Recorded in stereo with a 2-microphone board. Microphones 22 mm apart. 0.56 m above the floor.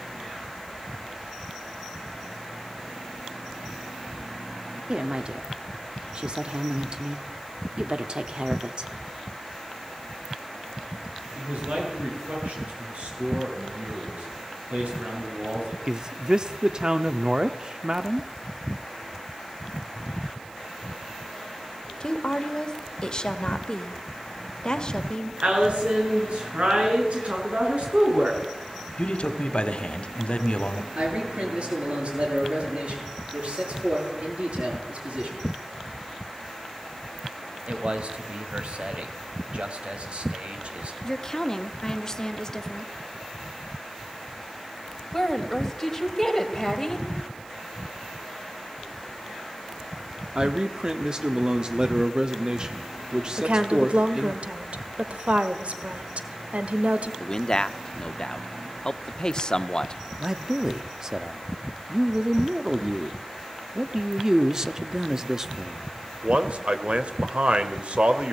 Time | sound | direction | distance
4.9 | a woman speaking | 40° right (ahead or behind) | 1.6 m
11.3 | a man speaking | 75° right (ahead or behind) | 9 m
15.9 | a man speaking | 35° right (ahead or behind) | 0.8 m
22.0 | a woman speaking | 35° left (ahead or behind) | 1.7 m
25.4 | a woman speaking | 60° right (ahead or behind) | 7 m
29.0 | a man speaking | 55° left (ahead or behind) | 1.7 m
30.9 | a man speaking | 60° right (ahead or behind) | 8.5 m
37.7 | a man speaking | 50° right (ahead or behind) | 3 m
41.0 | a woman speaking | 25° left (ahead or behind) | 1.3 m
45.1 | a woman speaking | 10° left (ahead or behind) | 3 m
50.4 | a man speaking | 35° right (ahead or behind) | 1.2 m
53.4 | a woman speaking | 65° right (ahead or behind) | 1.6 m
57.2 | a man speaking | 35° left (ahead or behind) | 0.8 m
60.2 | a man speaking | 25° right (ahead or behind) | 0.9 m
66.2 | a man speaking | 55° right (ahead or behind) | 1.7 m